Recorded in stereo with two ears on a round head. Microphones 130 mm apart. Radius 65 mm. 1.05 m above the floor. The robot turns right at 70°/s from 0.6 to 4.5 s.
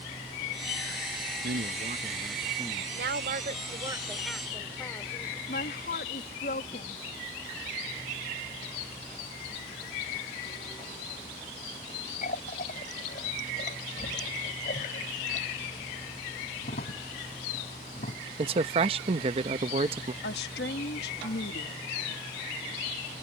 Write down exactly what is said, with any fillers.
Now Margaret's to work and act and plan. My heart is broken. And so fresh and vivid are the words of a strange meeting.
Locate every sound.
1.4 s a man speaking: 80° right; by 2.9 s 20° left
3.0 s a woman speaking: 90° right; by 5.4 s 15° left
5.5 s a woman speaking: 70° left (ahead or behind)
12.2 s a running tap: 55° left (ahead or behind)
16.6 s a crack: 55° left (ahead or behind)
18.4 s a man speaking: 40° right (ahead or behind)
20.2 s a woman speaking: 75° left (ahead or behind)